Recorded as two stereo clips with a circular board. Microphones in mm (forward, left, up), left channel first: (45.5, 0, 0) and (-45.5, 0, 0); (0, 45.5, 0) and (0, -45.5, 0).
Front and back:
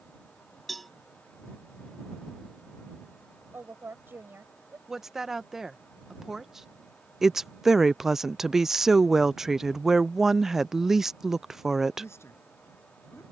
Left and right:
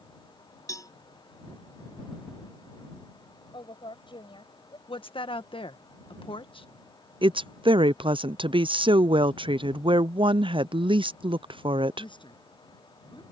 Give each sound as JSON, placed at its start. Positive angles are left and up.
{"t": 0.7, "sound": "a cowbell", "azimuth_deg": 85}
{"t": 3.5, "sound": "a woman speaking", "azimuth_deg": 115}
{"t": 4.9, "sound": "a woman speaking", "azimuth_deg": 95}
{"t": 7.2, "sound": "a woman speaking", "azimuth_deg": -95}
{"t": 12.0, "sound": "a woman speaking", "azimuth_deg": 60}